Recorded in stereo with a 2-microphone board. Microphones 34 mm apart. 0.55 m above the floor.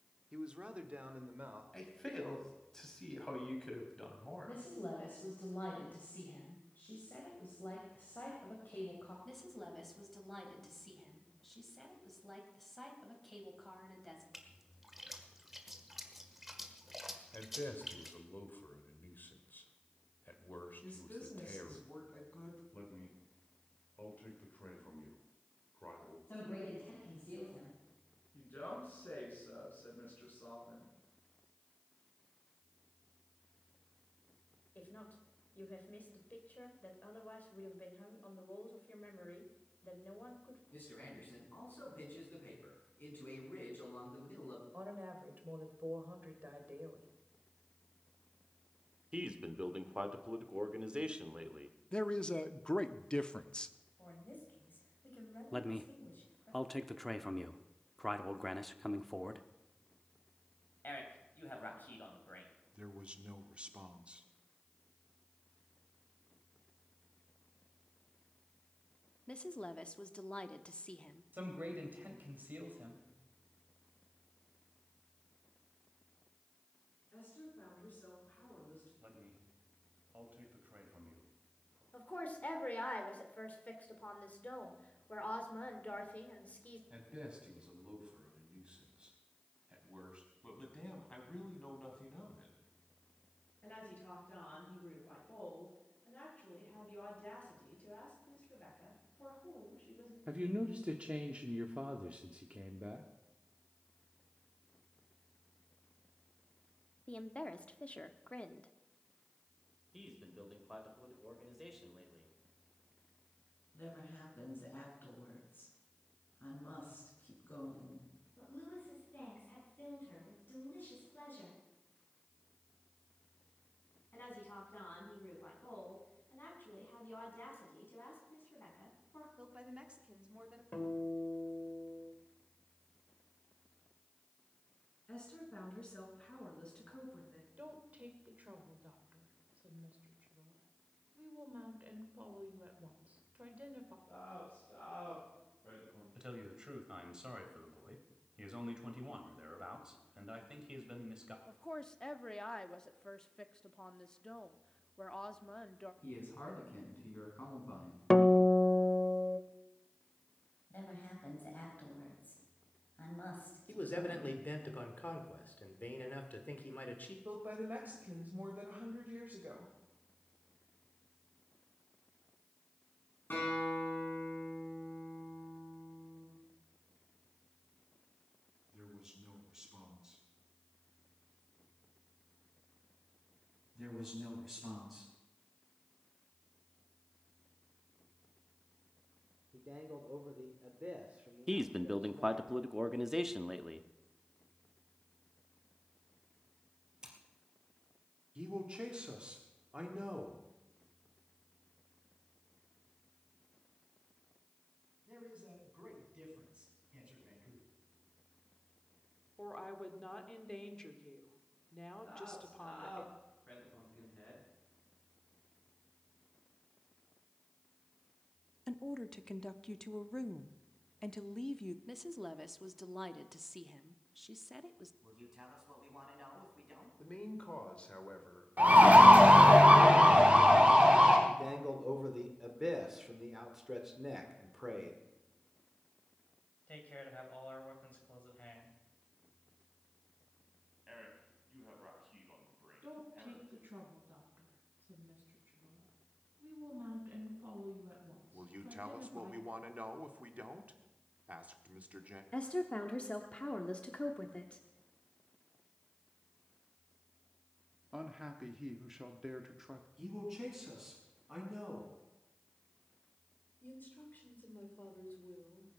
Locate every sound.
0.3 s a man speaking: 25° right (ahead or behind), 1.1 m; by 1.6 s 55° right (ahead or behind), 1.9 m
1.7 s a man speaking: 15° left (ahead or behind), 3.5 m
4.5 s a woman speaking: 70° left (ahead or behind), 3 m
9.2 s a woman speaking: 5° left (ahead or behind), 3 m
14.3 s a splash: 5° right (ahead or behind), 1.5 m
17.3 s a man speaking: 70° left (ahead or behind), 1.7 m
20.8 s a woman speaking: 40° left (ahead or behind), 3.5 m
22.7 s a man speaking: 55° left (ahead or behind), 2.5 m
26.3 s a man speaking: 80° left, 4.5 m
28.3 s a woman speaking: 70° left (ahead or behind), 5.5 m
34.8 s a woman speaking: 50° left (ahead or behind), 2.5 m
40.7 s a man speaking: 70° left (ahead or behind), 6 m
44.7 s a woman speaking: 60° right (ahead or behind), 2.5 m
49.1 s a man speaking: 30° right (ahead or behind), 1.2 m
51.9 s a man speaking: 25° left (ahead or behind), 0.6 m
54.0 s a woman speaking: 70° left (ahead or behind), 4 m
55.5 s a man speaking: 5° left (ahead or behind), 0.8 m
60.8 s a man speaking: 70° left (ahead or behind), 3 m
62.7 s a man speaking: 35° right (ahead or behind), 1.2 m
69.3 s a woman speaking: 35° left (ahead or behind), 0.7 m
71.3 s a man speaking: 60° right (ahead or behind), 3.5 m
77.1 s a woman speaking: 75° left (ahead or behind), 7.5 m
79.0 s a man speaking: 60° right (ahead or behind), 3 m
81.9 s a woman speaking: 50° left (ahead or behind), 2 m
86.9 s a man speaking: 30° right (ahead or behind), 4.5 m
90.4 s a man speaking: 30° left (ahead or behind), 3.5 m
93.6 s a woman speaking: 55° left (ahead or behind), 9 m
100.3 s a man speaking: 40° right (ahead or behind), 0.9 m
107.1 s a woman speaking: 35° left (ahead or behind), 0.8 m
109.9 s a man speaking: 5° right (ahead or behind), 2 m
113.7 s a woman speaking: 80° left, 6.5 m
118.4 s a woman speaking: 75° left (ahead or behind), 9 m
124.1 s a woman speaking: 75° left (ahead or behind), 5.5 m
129.4 s a woman speaking: 35° right (ahead or behind), 1.5 m
130.7 s a guitar: 45° left (ahead or behind), 2.5 m
135.1 s a woman speaking: 35° left (ahead or behind), 5.5 m
137.6 s a woman speaking: 50° right (ahead or behind), 2 m
144.1 s a man speaking: 75° left (ahead or behind), 10 m
146.2 s a man speaking: 20° right (ahead or behind), 2.5 m
151.5 s a woman speaking: 20° left (ahead or behind), 0.7 m
156.0 s a man speaking: 80° left, 5 m
158.1 s a guitar: 15° left (ahead or behind), 0.6 m
160.7 s a woman speaking: 60° left (ahead or behind), 4 m
163.7 s a man speaking: 55° left (ahead or behind), 1.7 m
167.2 s a woman speaking: 70° right (ahead or behind), 2.0 m
173.3 s a guitar: 80° left, 6.5 m
178.7 s a man speaking: 15° right (ahead or behind), 6.5 m
183.8 s a man speaking: centre (ahead or behind), 4.5 m
189.5 s a man speaking: 45° right (ahead or behind), 1.3 m
191.5 s a man speaking: 15° right (ahead or behind), 0.6 m
197.0 s scissors: 20° right (ahead or behind), 3 m
198.3 s a man speaking: 30° right (ahead or behind), 1.5 m
205.1 s a man speaking: 35° right (ahead or behind), 5 m
209.4 s a woman speaking: 20° left (ahead or behind), 1.4 m
212.0 s a man speaking: 50° left (ahead or behind), 7.5 m
218.7 s a woman speaking: 15° left (ahead or behind), 0.6 m
221.9 s a woman speaking: 5° right (ahead or behind), 0.6 m
225.0 s a man speaking: 15° right (ahead or behind), 4.5 m
227.0 s a man speaking: 35° left (ahead or behind), 1.9 m
228.6 s a siren: 55° right (ahead or behind), 2 m; by 231.2 s 30° right (ahead or behind), 4.5 m
231.3 s a man speaking: 10° right (ahead or behind), 1.7 m
236.7 s a man speaking: 50° left (ahead or behind), 3 m
240.9 s a man speaking: 10° right (ahead or behind), 3.5 m
242.8 s a woman speaking: 80° right, 4 m
248.3 s a man speaking: 45° right (ahead or behind), 1.3 m
252.3 s a woman speaking: 35° left (ahead or behind), 0.9 m
257.9 s a man speaking: 15° right (ahead or behind), 0.9 m
260.0 s a man speaking: 15° right (ahead or behind), 6 m
263.6 s a woman speaking: 60° left (ahead or behind), 2.5 m